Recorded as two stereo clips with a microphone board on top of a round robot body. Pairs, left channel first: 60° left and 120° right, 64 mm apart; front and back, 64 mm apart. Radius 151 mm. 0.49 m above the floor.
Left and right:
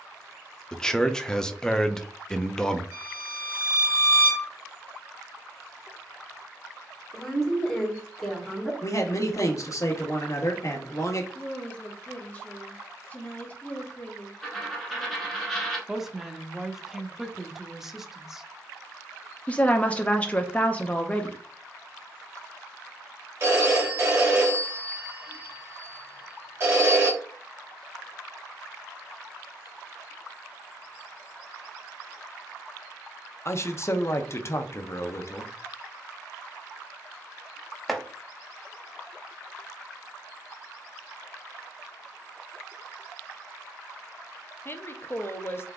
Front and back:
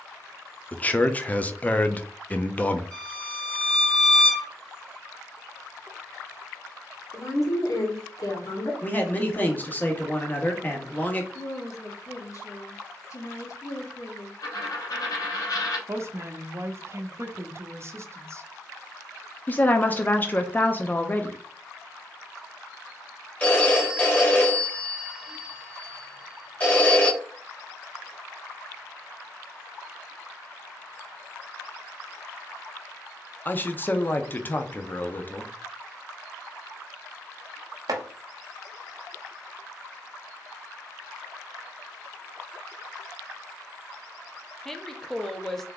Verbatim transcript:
The church has erred in dogma. We had many things to say to one another, and long ago Yours was pretty, Sheriff. Tonight, yours pretty. Both man and wife came quickly to her assistance. She said I must have asked her a thousand already. I should so like to talk to her a little. Henry Cole was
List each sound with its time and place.
0.7 s a man speaking: 5° right, 0.8 m
2.9 s a violin: 75° right, 2.5 m
7.1 s a woman speaking: 25° right, 2.0 m
8.8 s a man speaking: 55° left, 1.4 m
11.3 s a woman speaking: straight ahead, 1.9 m
14.4 s a dropped coin: 25° right, 1.6 m
15.9 s a woman speaking: 155° left, 0.9 m
19.5 s a woman speaking: 20° left, 0.8 m
23.4 s a phone ringing: 70° right, 2 m
33.5 s a man speaking: 45° left, 0.8 m
37.9 s chopping: 150° left, 0.5 m
44.6 s a woman speaking: 85° left, 0.9 m